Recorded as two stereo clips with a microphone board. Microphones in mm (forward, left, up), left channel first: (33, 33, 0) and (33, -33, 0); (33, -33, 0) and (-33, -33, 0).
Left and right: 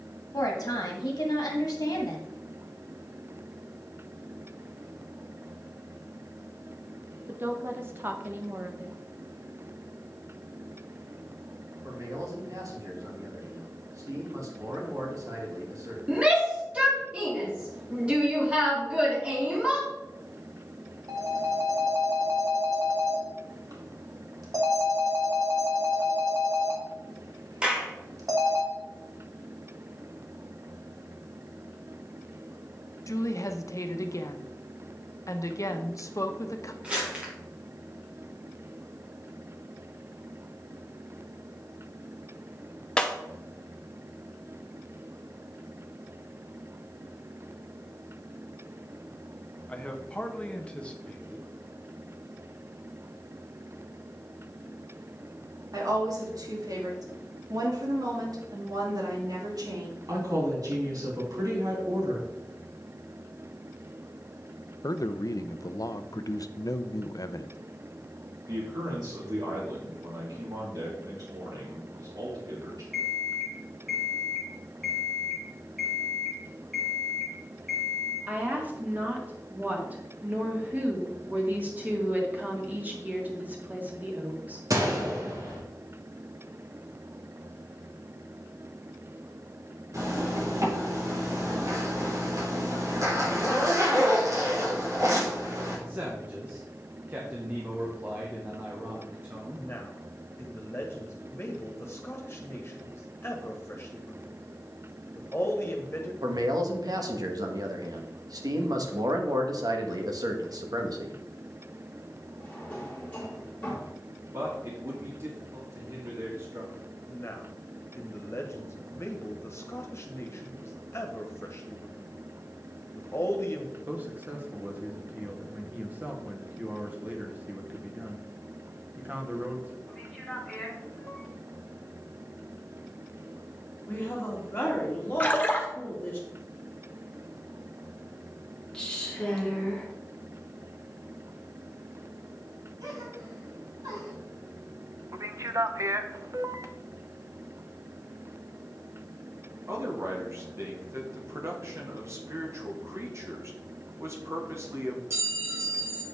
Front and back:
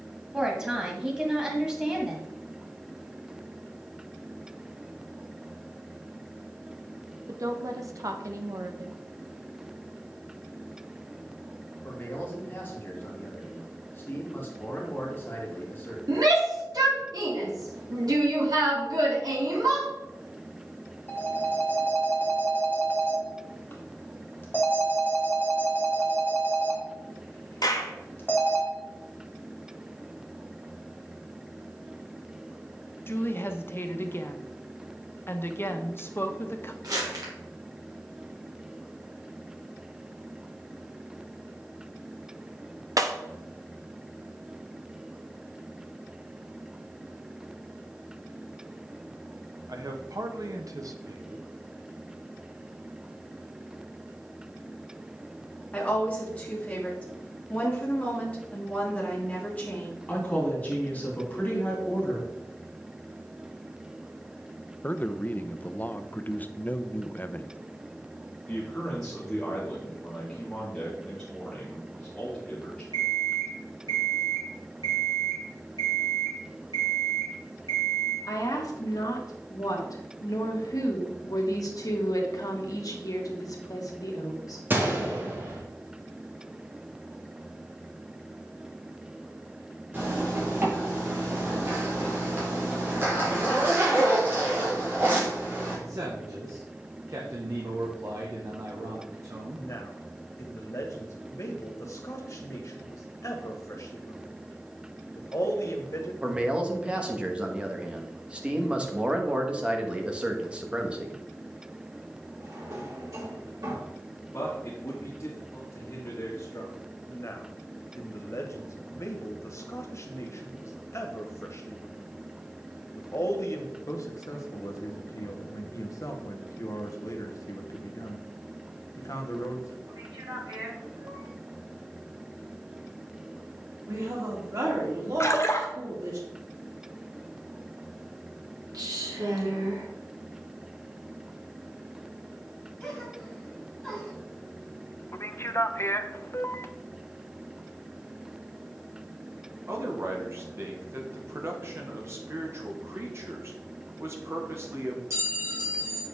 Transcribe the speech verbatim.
For a time, he could not understand them. But don't let us talk any more of it. For males and passengers, on the other hand, Steve must more and more decidedly assert. Mister Penis, do you have good aim? Julie hesitated again, and again spoke with a I have partly anticipated. I always have two favorites, one for the moment and one that I never change. I call that genius of a pretty high order. Further reading of the log produced no new evidence. The occurrence of the island when I came on deck next morning was altogether changed. I asked not what nor who were these two who had come each year to this place of the Oaks. Savages, Captain Nemo replied in an ironic tone. Now, in the legends of Mabel, the Scottish nation was ever freshly brewed. With all the embedded... For males and passengers, on the other hand, steam must more and more decidedly assert its supremacy. But it would be difficult to hinder their destruction. Now, in the legends of Mabel, the Scottish nation was ever freshly brewed. With all the... So successful was his appeal that when he himself went a few hours later to see what could be done, he found the roads... We have a very large school district. Cheddar. We're being chewed up here. Other writers think that the production of spiritual creatures was purposely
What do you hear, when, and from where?
0.3 s a woman speaking: 110° left, 1.7 m
7.3 s a woman speaking: 145° right, 1.0 m
11.8 s a man speaking: 60° right, 2.5 m
16.1 s a shout: 165° right, 3 m
21.1 s a phone ringing: 60° right, 2 m
27.6 s a clap: 15° right, 1.6 m
33.1 s a woman speaking: 55° left, 0.9 m
36.8 s crumpling: 160° right, 3 m
43.0 s breaking glass: 165° left, 1.0 m
49.7 s a man speaking: 160° left, 1.0 m
55.7 s a woman speaking: 70° right, 2.5 m
60.1 s a woman speaking: 70° right, 3.5 m
64.8 s a man speaking: 60° left, 0.5 m
68.5 s a man speaking: 80° right, 1.9 m
72.9 s an alarm clock: straight behind, 3 m
78.3 s a woman speaking: 25° right, 1.9 m
84.7 s a gunshot: 120° right, 2 m
89.9 s a zipper: 125° right, 4 m
95.9 s a man speaking: 145° right, 1.4 m
99.5 s a man speaking: 30° left, 1.5 m
106.2 s a man speaking: 105° right, 1.4 m
112.4 s a drawer: 155° left, 3.5 m
114.3 s a man speaking: 50° right, 2 m
117.1 s a man speaking: 40° left, 1.4 m
123.9 s a man speaking: 30° right, 1.4 m
129.9 s a man speaking: straight behind, 4 m
133.9 s a woman speaking: 150° left, 2.5 m
135.2 s a splash: 30° left, 1.5 m
138.7 s a woman speaking: 165° left, 3 m
142.8 s a gasp: 85° right, 4.5 m
145.1 s a man speaking: 50° right, 0.7 m
149.7 s a man speaking: 130° right, 1.5 m
155.1 s a clink: 140° right, 4 m